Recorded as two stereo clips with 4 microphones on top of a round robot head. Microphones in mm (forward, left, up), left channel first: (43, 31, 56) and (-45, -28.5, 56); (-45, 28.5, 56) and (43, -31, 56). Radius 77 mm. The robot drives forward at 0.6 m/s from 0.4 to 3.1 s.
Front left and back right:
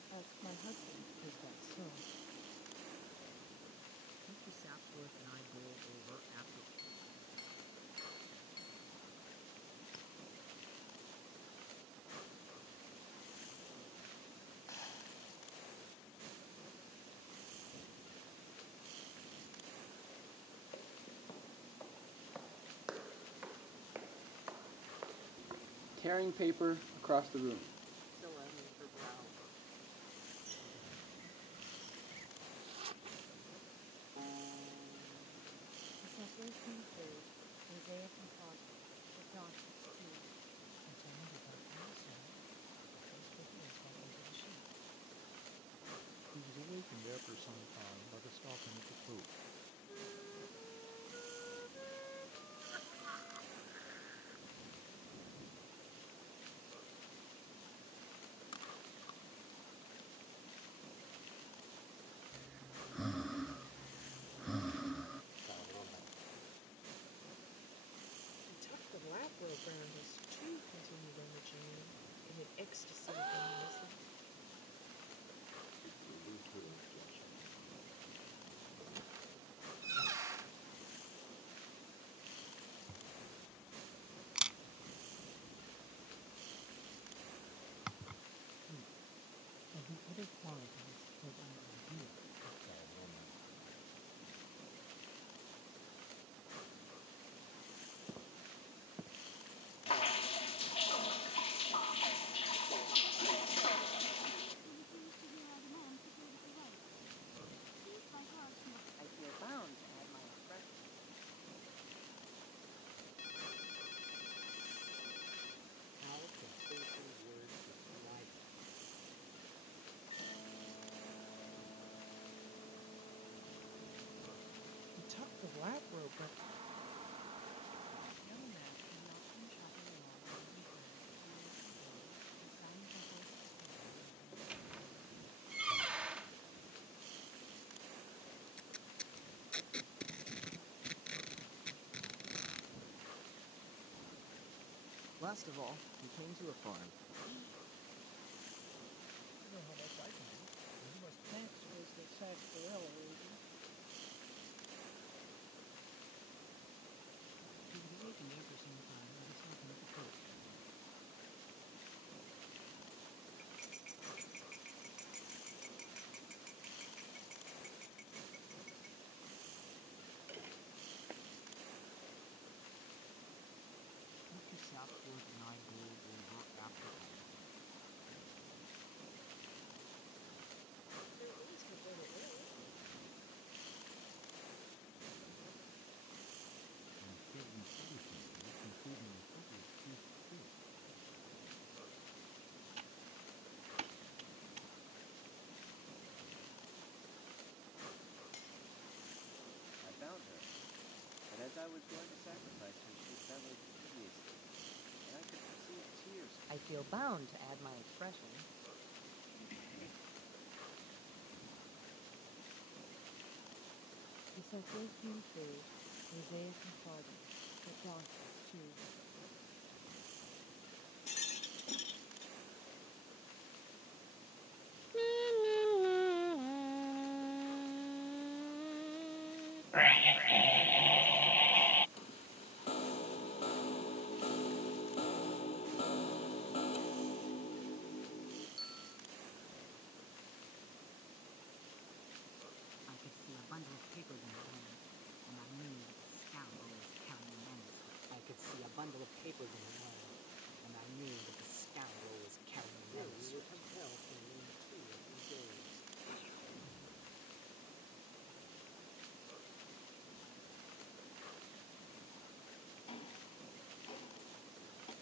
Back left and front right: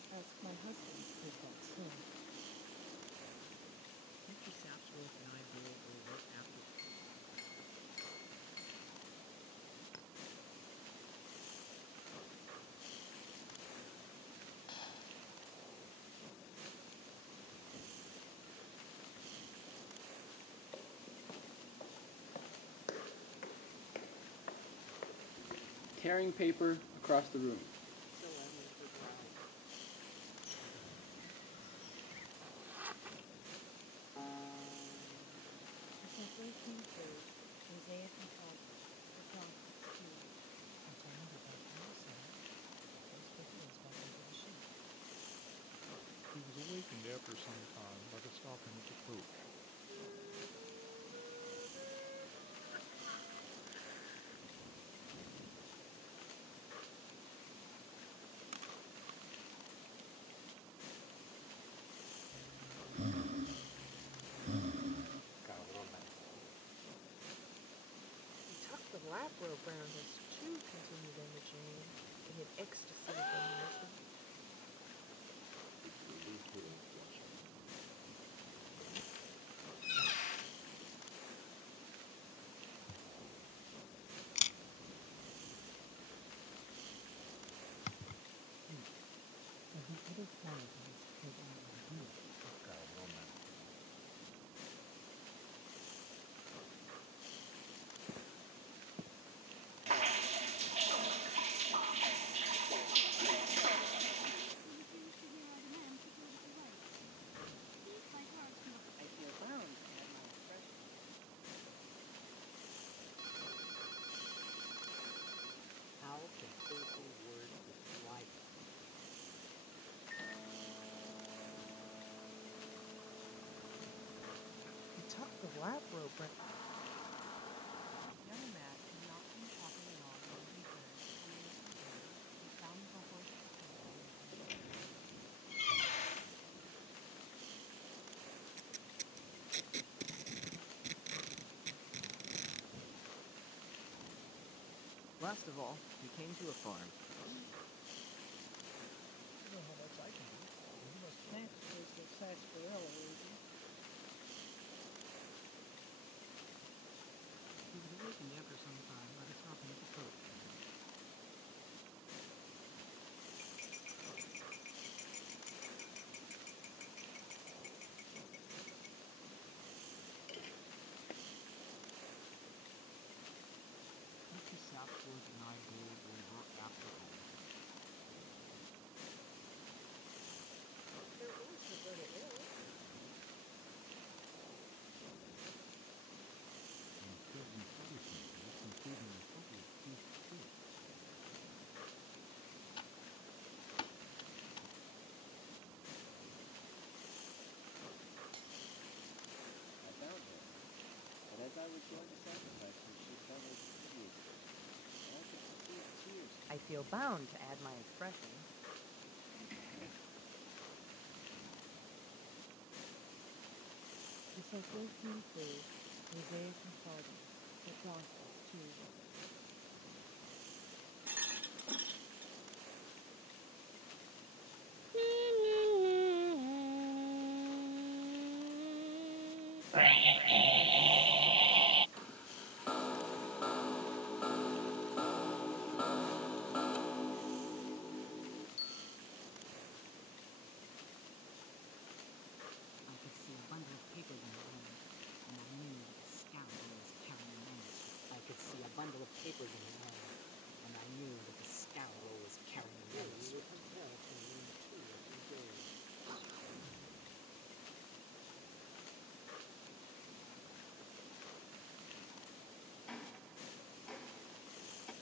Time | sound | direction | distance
0.1 | a woman speaking | 10° right | ?
4.3 | a man speaking | 150° left | ?
6.8 | a clink | 85° left | ?
9.9 | a clink | 80° left | ?
14.7 | a gunshot | 100° left | ?
20.7 | footsteps | 65° left | ?
25.4 | tearing paper | 160° left | ?
28.1 | a woman speaking | 145° left | ?
30.4 | a bird | straight behind | ?
32.4 | a zipper | 110° right | ?
34.1 | a piano | 140° right | ?
36.0 | a woman speaking | 150° left | ?
40.9 | a woman speaking | straight ahead | ?
46.3 | a man speaking | 110° right | ?
49.9 | a flute | 40° right | ?
52.6 | a cough | 140° left | ?
58.5 | chewing | 15° right | ?
62.3 | breathing | 55° right | ?
65.4 | a man speaking | 80° left | ?
68.5 | a woman speaking | 45° left | ?
73.1 | a gasp | 170° left | ?
75.8 | a toilet flushing | straight ahead | ?
78.8 | a squeak | 150° left | ?
82.9 | a camera shutter | 130° left | ?
88.7 | a man speaking | 50° right | ?
92.6 | a man speaking | 45° left | ?
98.1 | footsteps | 70° right | ?
99.9 | dripping | 5° right | ?
104.7 | a woman speaking | 10° right | ?
109.0 | a man speaking | 30° right | ?
113.2 | a ringtone | 25° left | ?
116.0 | a man speaking | 140° right | ?
120.1 | a microwave | 65° left | ?
125.0 | a woman speaking | 155° right | ?
126.4 | a doorbell | 175° right | ?
128.2 | a woman speaking | 45° left | ?
134.3 | a squeak | 135° left | ?
138.5 | tape being pulled | 50° right | ?
145.2 | a man speaking | 145° right | ?
147.2 | whispering | 95° left | ?
149.4 | a man speaking | 95° left | ?
151.3 | a man speaking | 175° left | ?
157.7 | a man speaking | 40° left | ?
163.4 | cutlery clinking | 130° left | ?
170.3 | dishes clattering | 140° left | ?
174.3 | a man speaking | 90° left | ?
181.2 | a woman speaking | 40° left | ?
187.0 | a man speaking | 10° left | ?
192.8 | typing on a keyboard | 170° right | ?
198.3 | breaking glass | 10° left | ?
199.8 | a man speaking | 120° left | ?
206.5 | a man speaking | 100° right | ?
209.3 | a drawer | 50° left | ?
214.4 | a woman speaking | 5° right | ?
221.1 | a rattle | 40° left | ?
224.9 | singing | 50° right | ?
229.7 | a scream | 35° right | ?
232.0 | a chime | 65° left | ?
238.6 | a bell | 120° left | ?
242.9 | a man speaking | 110° left | ?
248.1 | a man speaking | 175° left | ?
252.9 | a man speaking | 25° right | ?
256.1 | a whoosh | 15° left | ?
262.9 | ticking | 65° left | ?